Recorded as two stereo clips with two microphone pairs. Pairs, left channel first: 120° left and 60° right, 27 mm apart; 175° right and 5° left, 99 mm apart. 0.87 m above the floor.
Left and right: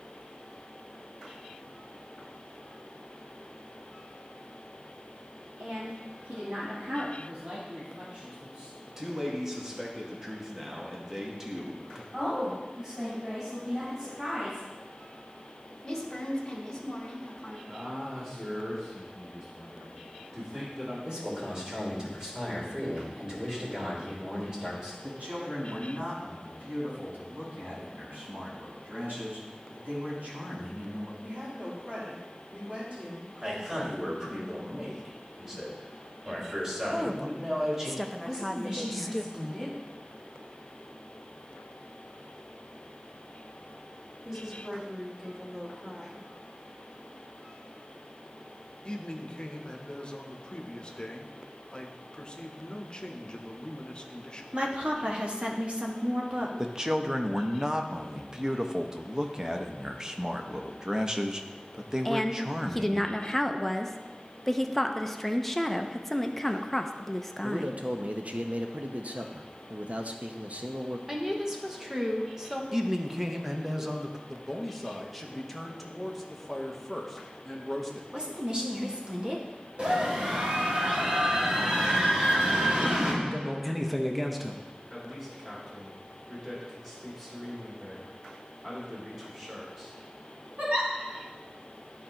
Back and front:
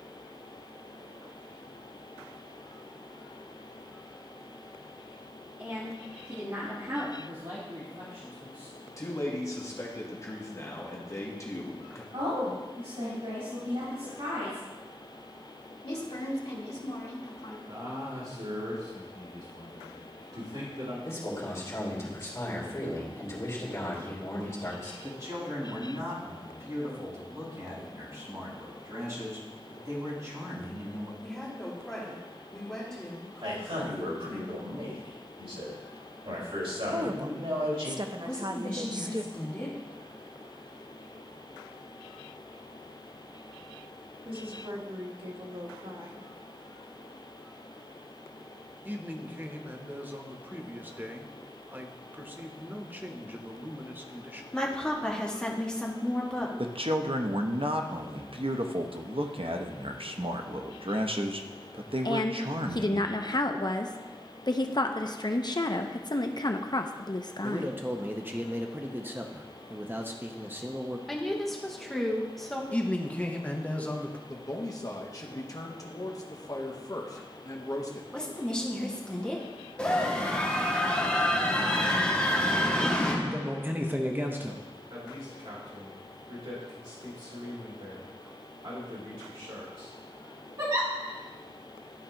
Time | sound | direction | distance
5.6 | a woman speaking | 55° right | 1.5 m
7.2 | a man speaking | 15° right | 1.8 m
8.9 | a man speaking | 120° right | 1.1 m
12.1 | a woman speaking | 15° left | 3.5 m
15.8 | a woman speaking | 165° right | 2 m
17.7 | a man speaking | straight ahead | 2.5 m
21.1 | a man speaking | 115° right | 3 m
25.0 | a man speaking | 50° right | 3.5 m
31.2 | a woman speaking | 95° right | 3 m
33.4 | a man speaking | 5° left | 4 m
36.9 | a woman speaking | 35° left | 0.6 m
38.2 | a woman speaking | 105° right | 2.5 m
44.2 | a woman speaking | 15° left | 1.4 m
48.9 | a man speaking | 75° left | 0.8 m
54.5 | a woman speaking | 95° right | 1.1 m
56.6 | a man speaking | 10° left | 0.7 m
62.0 | a woman speaking | 150° right | 0.6 m
67.4 | a man speaking | 60° right | 0.5 m
71.1 | a woman speaking | 95° right | 0.9 m
72.7 | a man speaking | 115° right | 0.8 m
74.3 | a man speaking | 145° right | 0.9 m
78.1 | a woman speaking | 100° right | 1.4 m
79.8 | a scream | 100° right | 1.8 m
83.2 | a man speaking | 30° left | 0.6 m
84.9 | a man speaking | 10° left | 2.5 m
90.6 | a giggle | 40° right | 2.5 m